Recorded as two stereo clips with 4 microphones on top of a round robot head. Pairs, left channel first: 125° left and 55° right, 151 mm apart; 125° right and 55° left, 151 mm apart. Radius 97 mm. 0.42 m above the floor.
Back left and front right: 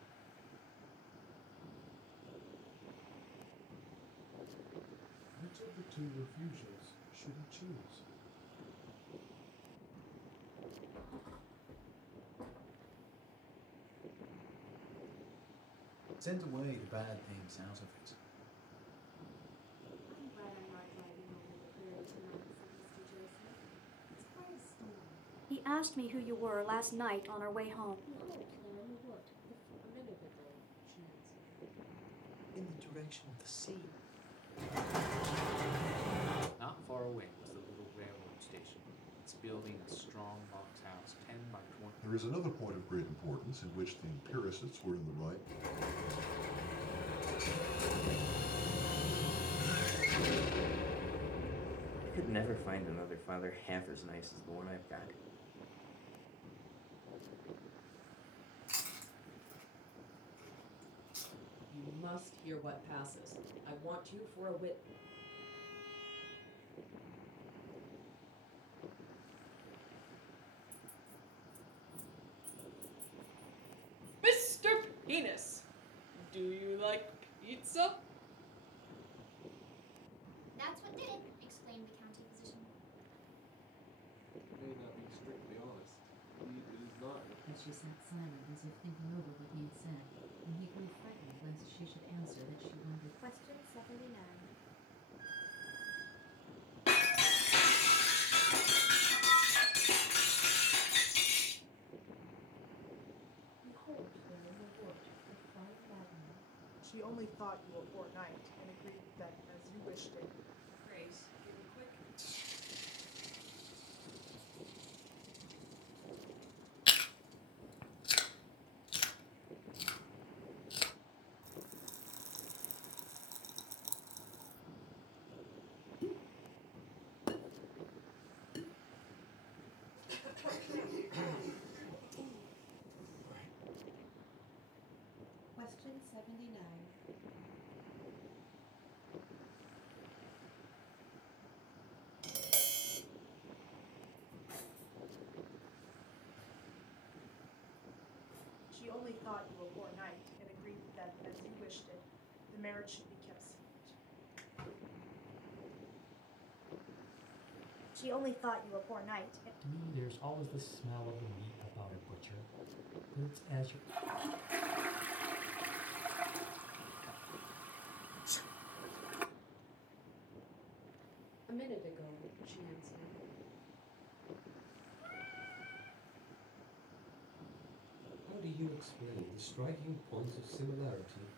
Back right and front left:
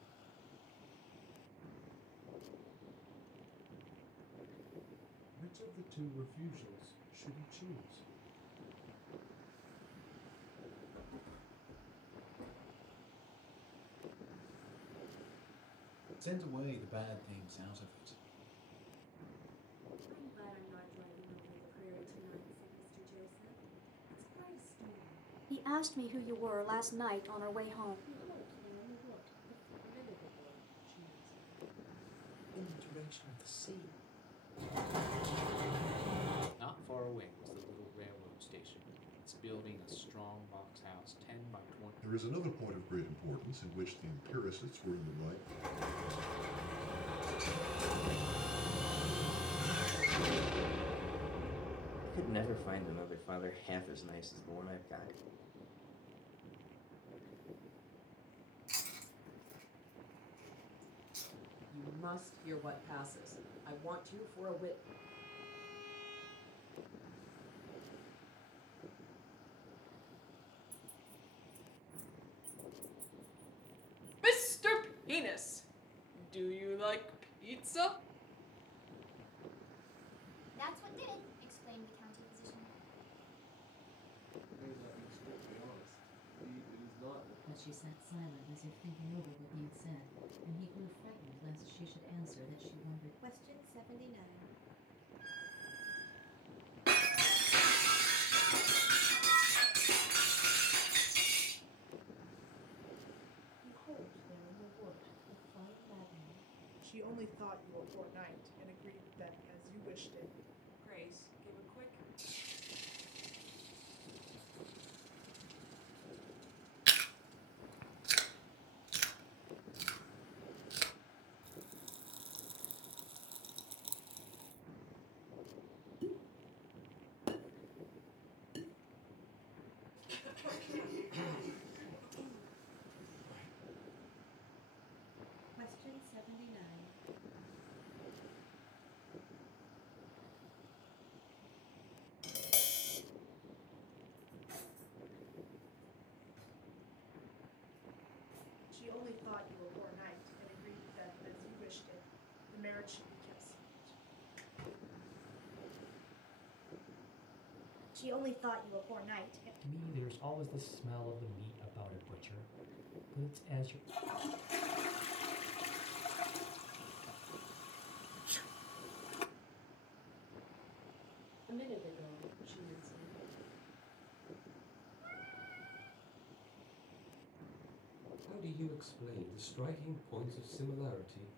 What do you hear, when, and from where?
5.4 s a man speaking: 15° right, 2.0 m
10.9 s a thud: 35° left, 3 m
16.2 s a man speaking: 10° left, 2 m
20.1 s a woman speaking: 55° left, 4.5 m
25.5 s a woman speaking: 15° left, 1.0 m
28.1 s a woman speaking: 60° left, 4.5 m
29.8 s a woman speaking: 20° left, 4 m
32.5 s a man speaking: 150° right, 1.4 m
34.6 s an explosion: 35° left, 1.6 m
36.6 s a man speaking: 165° right, 1.2 m
42.0 s a man speaking: 65° left, 3 m
45.5 s an explosion: 140° left, 1.1 m
52.1 s a man speaking: 170° right, 1.4 m
58.7 s chewing: 25° left, 3.5 m
61.7 s a woman speaking: 20° right, 3.5 m
64.8 s a violin: 40° right, 4 m
70.7 s keys jangling: 20° left, 5 m
74.2 s a shout: 40° right, 1.1 m
80.5 s a woman speaking: 50° right, 3 m
84.4 s a man speaking: 30° left, 4.5 m
87.5 s a woman speaking: 15° left, 4.5 m
93.2 s a woman speaking: 55° left, 1.7 m
95.2 s a squeak: 10° left, 1.5 m
96.9 s breaking glass: 75° left, 1.3 m
103.6 s a woman speaking: 10° right, 2.5 m
106.8 s a woman speaking: 60° left, 1.5 m
110.8 s a woman speaking: 50° right, 3.5 m
112.2 s frying: 10° left, 5 m
116.9 s chewing: 70° left, 0.7 m
121.4 s a pop: 15° left, 0.6 m
126.0 s a pop: 80° left, 1.4 m
130.0 s throat clearing: 15° left, 5.5 m
135.6 s a woman speaking: 65° left, 4 m
142.2 s tapping: 85° right, 1.1 m
144.2 s cutlery clinking: 45° left, 3.5 m
148.7 s a woman speaking: 45° left, 3.5 m
154.4 s a splash: 45° left, 3 m
157.9 s a woman speaking: 55° left, 1.8 m
159.6 s a man speaking: straight behind, 1.8 m
163.9 s a toilet flushing: 125° right, 0.5 m
168.3 s a sneeze: 115° left, 0.8 m
171.5 s a woman speaking: 75° left, 2 m
175.0 s singing: 40° left, 4 m
178.3 s a man speaking: 85° right, 2 m